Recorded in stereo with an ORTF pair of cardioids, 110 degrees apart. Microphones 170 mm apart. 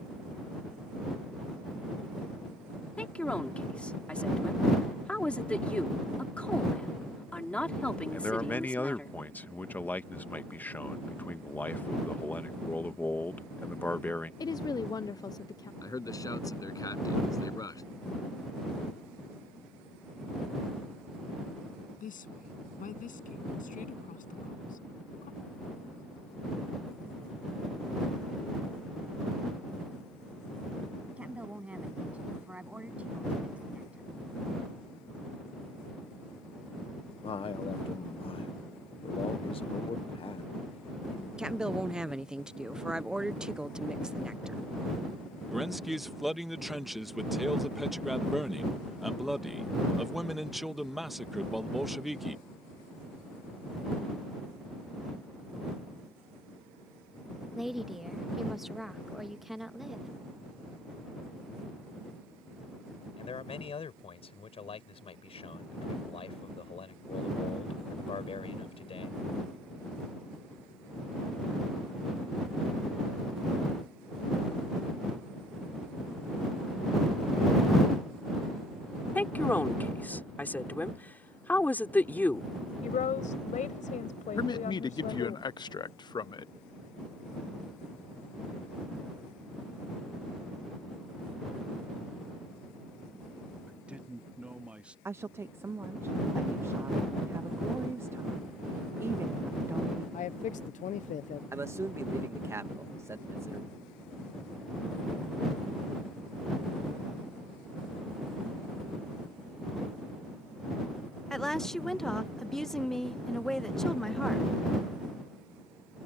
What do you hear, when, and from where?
3.0 s a woman speaking: 5° left
8.1 s a man speaking: 10° left
14.4 s a woman speaking: 25° left
15.8 s a man speaking: 20° left
22.0 s a woman speaking: 50° left
31.2 s a woman speaking: 10° right
37.2 s a man speaking: 35° left
41.4 s a woman speaking: 5° right
45.5 s a man speaking: straight ahead
57.5 s a woman speaking: straight ahead
63.2 s a man speaking: 35° left
79.2 s a woman speaking: 10° left
82.8 s a woman speaking: 50° left
84.4 s a man speaking: 25° left
93.7 s a man speaking: 5° right
95.0 s a woman speaking: 15° right
100.1 s a man speaking: 50° left
101.5 s a man speaking: 15° right
111.3 s a woman speaking: straight ahead